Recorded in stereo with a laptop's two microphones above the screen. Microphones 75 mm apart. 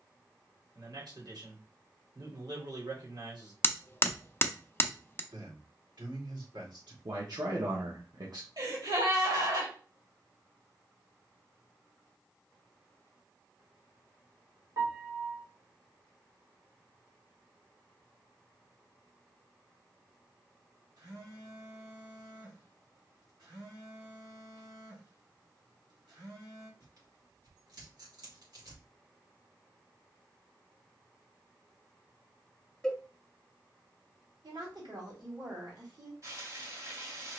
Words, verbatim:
In the next edition, Newton liberally recognizes then doing his best to why try it on her. Ex You're not the girl you were a few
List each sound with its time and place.
0.8 s a man speaking: 65° right (ahead or behind), 3 m
3.6 s hammering: 30° left (ahead or behind), 0.6 m
5.3 s a man speaking: 80° right, 2.5 m
7.0 s a man speaking: 65° right (ahead or behind), 1.0 m
8.6 s a gasp: 80° right, 3 m
14.8 s a piano: 50° right (ahead or behind), 1.7 m
21.0 s a phone buzzing: 70° right (ahead or behind), 2 m
26.8 s tearing paper: 65° right (ahead or behind), 2.5 m
32.8 s a cowbell: 10° left (ahead or behind), 2 m
34.4 s a woman speaking: 70° right (ahead or behind), 3.5 m
36.2 s frying: 45° right (ahead or behind), 1.9 m